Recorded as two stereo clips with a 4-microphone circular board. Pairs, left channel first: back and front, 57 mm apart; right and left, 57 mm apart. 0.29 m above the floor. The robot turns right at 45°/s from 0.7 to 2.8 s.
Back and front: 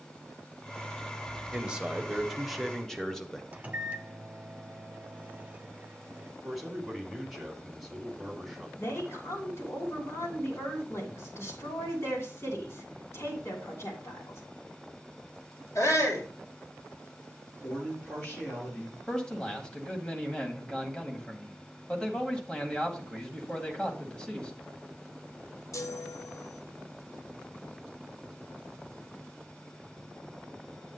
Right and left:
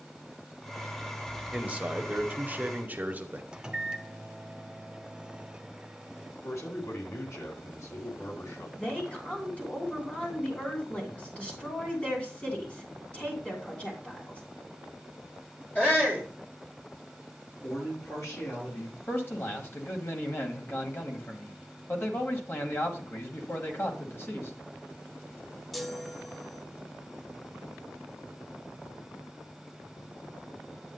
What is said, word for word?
Inside, there are two shaving chairs at the... Of course, everybody knew Jeff in his little barber shop. They come to overrun the Earthlings, destroy their cities, take their projectiles. Hey! Ordered partiality. First and last, a good many men have gone gunning for me, but they've always planned the obsequies before they caught the deceased.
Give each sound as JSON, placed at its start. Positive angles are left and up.
{"t": 1.5, "sound": "a man speaking", "azimuth_deg": 45, "distance_m": 1.0}
{"t": 3.5, "sound": "a microwave", "azimuth_deg": 30, "distance_m": 0.7}
{"t": 6.4, "sound": "a man speaking", "azimuth_deg": -85, "distance_m": 2.5}
{"t": 8.8, "sound": "a woman speaking", "azimuth_deg": -155, "distance_m": 3.0}
{"t": 15.8, "sound": "a shout", "azimuth_deg": -155, "distance_m": 6.0}
{"t": 17.6, "sound": "a man speaking", "azimuth_deg": -120, "distance_m": 5.0}
{"t": 19.1, "sound": "a man speaking", "azimuth_deg": -110, "distance_m": 1.6}
{"t": 25.7, "sound": "a chime", "azimuth_deg": 180, "distance_m": 0.6}